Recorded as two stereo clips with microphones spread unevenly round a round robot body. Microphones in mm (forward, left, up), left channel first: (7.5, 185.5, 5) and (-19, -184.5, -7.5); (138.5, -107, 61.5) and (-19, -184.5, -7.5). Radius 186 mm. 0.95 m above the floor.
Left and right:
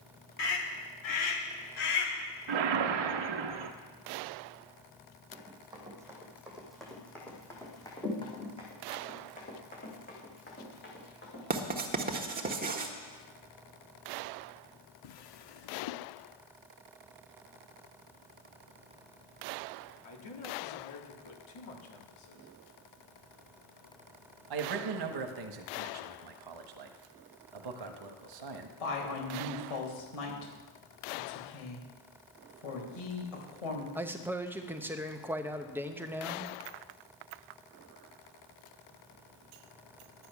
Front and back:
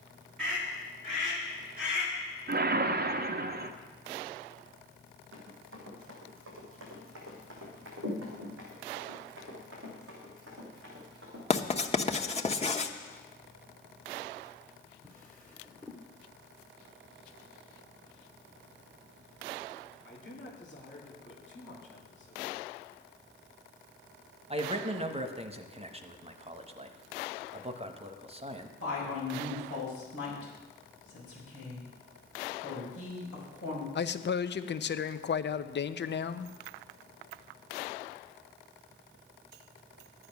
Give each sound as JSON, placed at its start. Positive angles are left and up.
{"t": 0.4, "sound": "a scream", "azimuth_deg": 120, "distance_m": 3.5}
{"t": 2.5, "sound": "a whoosh", "azimuth_deg": -115, "distance_m": 0.9}
{"t": 5.3, "sound": "running footsteps", "azimuth_deg": -170, "distance_m": 2.5}
{"t": 11.5, "sound": "writing", "azimuth_deg": -25, "distance_m": 1.2}
{"t": 15.0, "sound": "a drawer", "azimuth_deg": 100, "distance_m": 0.8}
{"t": 20.1, "sound": "a man speaking", "azimuth_deg": 85, "distance_m": 2.5}
{"t": 24.5, "sound": "a man speaking", "azimuth_deg": -115, "distance_m": 1.3}
{"t": 28.8, "sound": "a woman speaking", "azimuth_deg": 80, "distance_m": 4.0}
{"t": 34.0, "sound": "a man speaking", "azimuth_deg": -10, "distance_m": 0.8}